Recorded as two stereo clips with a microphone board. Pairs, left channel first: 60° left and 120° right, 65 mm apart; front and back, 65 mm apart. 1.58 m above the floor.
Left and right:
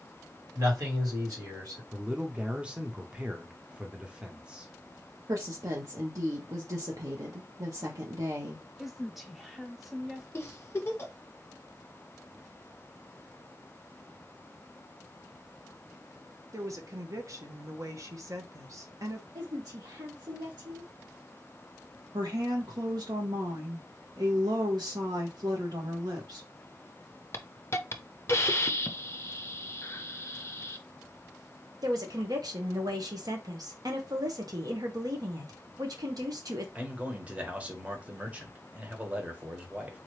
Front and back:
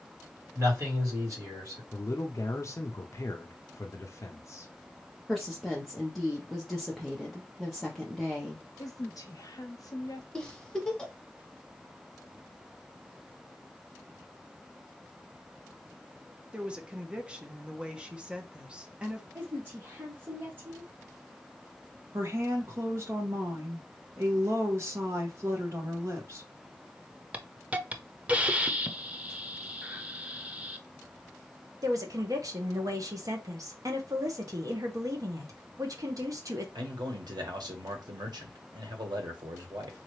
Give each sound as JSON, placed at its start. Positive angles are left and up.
{"t": 0.6, "sound": "a man speaking", "azimuth_deg": -135, "distance_m": 2.5}
{"t": 1.9, "sound": "a man speaking", "azimuth_deg": -50, "distance_m": 0.6}
{"t": 5.3, "sound": "a woman speaking", "azimuth_deg": -90, "distance_m": 0.8}
{"t": 8.8, "sound": "a woman speaking", "azimuth_deg": -35, "distance_m": 1.0}
{"t": 10.3, "sound": "a giggle", "azimuth_deg": 80, "distance_m": 0.9}
{"t": 16.5, "sound": "a woman speaking", "azimuth_deg": -110, "distance_m": 0.8}
{"t": 19.4, "sound": "a woman speaking", "azimuth_deg": -120, "distance_m": 1.2}
{"t": 22.1, "sound": "a woman speaking", "azimuth_deg": -130, "distance_m": 1.7}
{"t": 27.3, "sound": "a hiss", "azimuth_deg": 110, "distance_m": 0.5}
{"t": 31.8, "sound": "a woman speaking", "azimuth_deg": -145, "distance_m": 1.2}
{"t": 36.8, "sound": "a man speaking", "azimuth_deg": 170, "distance_m": 1.4}